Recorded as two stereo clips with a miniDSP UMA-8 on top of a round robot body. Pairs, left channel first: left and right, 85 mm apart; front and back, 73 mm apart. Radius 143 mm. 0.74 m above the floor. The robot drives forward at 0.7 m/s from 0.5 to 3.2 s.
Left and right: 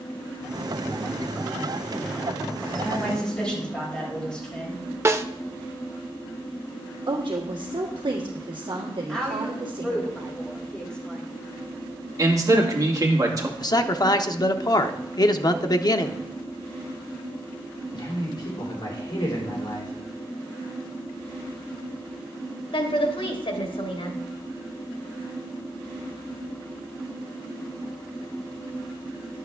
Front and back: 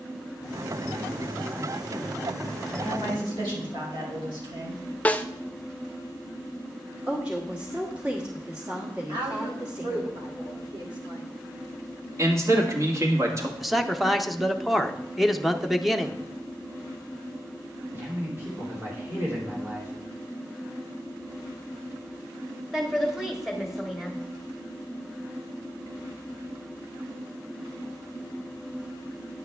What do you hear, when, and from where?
2.7 s a woman speaking: 170° left, 4 m
5.0 s a snare drum: 55° right, 0.8 m
7.1 s a woman speaking: 120° right, 1.7 m
9.1 s a woman speaking: 170° left, 3 m
12.2 s a man speaking: 135° right, 1.9 m
13.6 s a man speaking: 90° left, 0.8 m
17.9 s a man speaking: 120° left, 3.5 m
22.7 s a woman speaking: 95° left, 1.8 m